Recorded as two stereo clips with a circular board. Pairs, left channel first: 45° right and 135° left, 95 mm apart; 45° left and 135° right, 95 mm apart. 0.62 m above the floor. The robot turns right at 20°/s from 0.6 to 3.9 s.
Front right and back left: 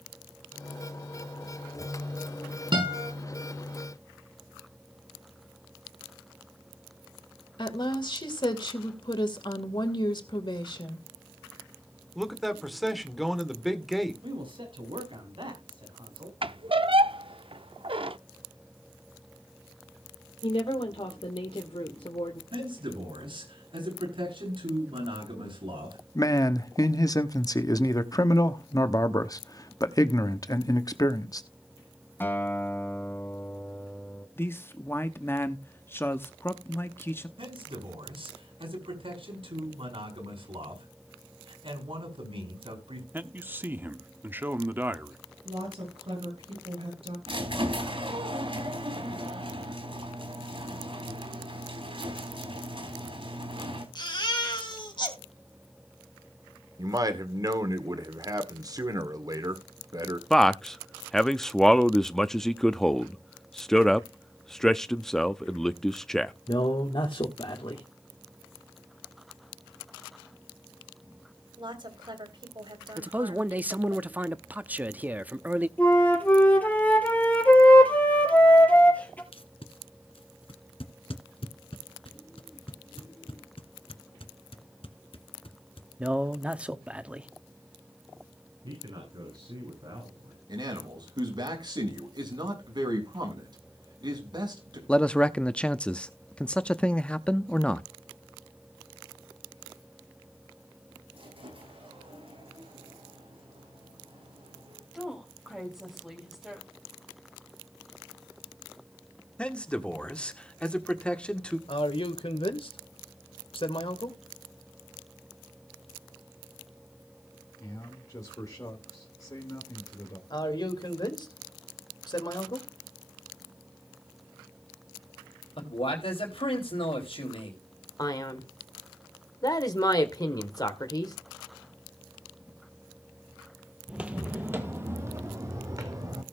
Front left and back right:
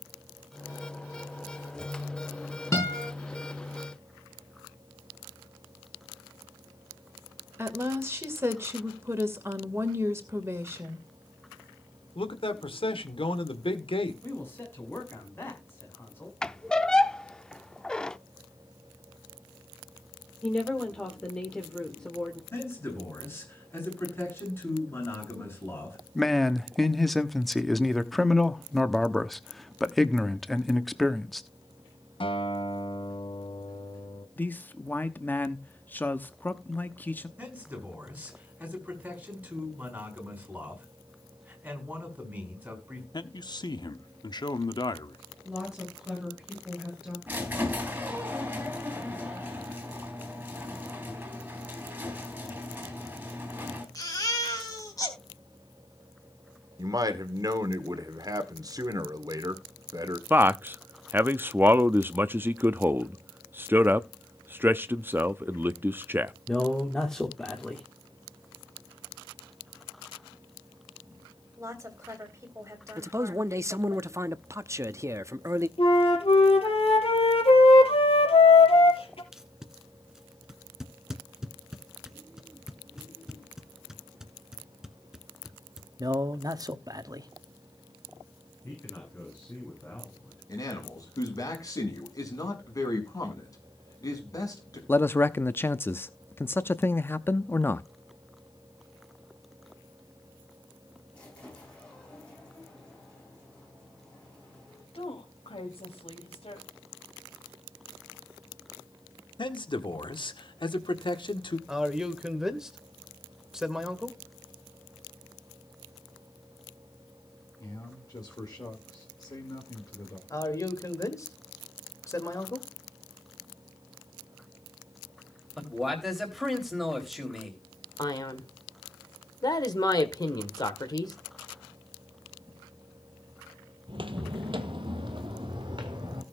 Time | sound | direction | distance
2.7 | a guitar | 105° left | 5.5 m
7.6 | a woman speaking | 75° right | 2.5 m
12.2 | a man speaking | 45° left | 1.7 m
14.2 | a man speaking | 110° left | 6 m
16.4 | a squeak | 125° left | 0.6 m
20.4 | a woman speaking | 35° right | 1.6 m
22.5 | a man speaking | 115° left | 9 m
26.1 | a man speaking | 45° right | 1.0 m
32.2 | a guitar | 25° left | 1.2 m
34.4 | a man speaking | 5° right | 1.0 m
37.4 | a man speaking | 150° left | 4.5 m
43.1 | a man speaking | 70° left | 1.0 m
45.5 | a woman speaking | 140° left | 10 m
47.3 | a squeak | 155° left | 3.5 m
54.0 | a baby crying | 5° right | 3 m
56.8 | a man speaking | straight behind | 1.5 m
60.3 | a man speaking | 125° right | 0.5 m
66.5 | a man speaking | 40° right | 1.8 m
71.6 | a woman speaking | 165° left | 3 m
73.0 | a man speaking | 165° right | 0.6 m
75.8 | a flute | 30° left | 3.5 m
79.3 | tape being pulled | 50° right | 1.6 m
86.0 | a man speaking | 155° right | 1.0 m
88.6 | a man speaking | 110° left | 6.5 m
90.5 | a man speaking | 95° left | 6 m
94.9 | a man speaking | 20° left | 0.5 m
101.1 | a squeak | 125° left | 9 m
104.9 | a woman speaking | 50° left | 3.5 m
109.4 | a man speaking | 30° left | 1.5 m
111.7 | a man speaking | 50° right | 2 m
117.6 | a man speaking | 5° left | 2.5 m
120.3 | a man speaking | 10° right | 3 m
125.6 | a man speaking | 45° right | 3.5 m
128.0 | a man speaking | straight ahead | 1.8 m
133.9 | footsteps | 145° right | 1.1 m